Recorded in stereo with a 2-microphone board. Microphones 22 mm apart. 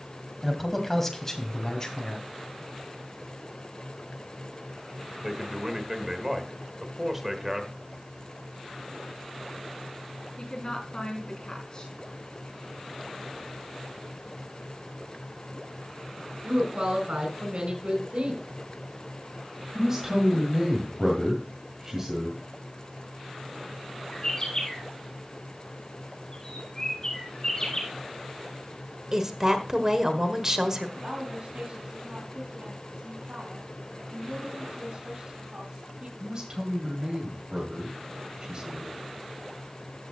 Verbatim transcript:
In a public house kitchen with a large fire. They can do anything they like. Of course they can. He could not find the catch. You are qualified for many good things. Who's telling your name, brother? She said. Is that the way a woman shows her? Who's telling your name, brother? She said.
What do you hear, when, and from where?
0.4 s a man speaking: centre (ahead or behind), 1.6 m; by 2.3 s 40° left (ahead or behind), 2.5 m
5.2 s a man speaking: 20° right (ahead or behind), 1.1 m
10.4 s a woman speaking: 35° left (ahead or behind), 4.5 m
16.4 s a woman speaking: 60° right (ahead or behind), 4 m
19.8 s a man speaking: 25° right (ahead or behind), 1.8 m
24.1 s a bird: 30° left (ahead or behind), 3 m
29.1 s a woman speaking: 30° right (ahead or behind), 1.2 m
31.0 s a woman speaking: 60° right (ahead or behind), 2.5 m
36.2 s a man speaking: 45° right (ahead or behind), 2.5 m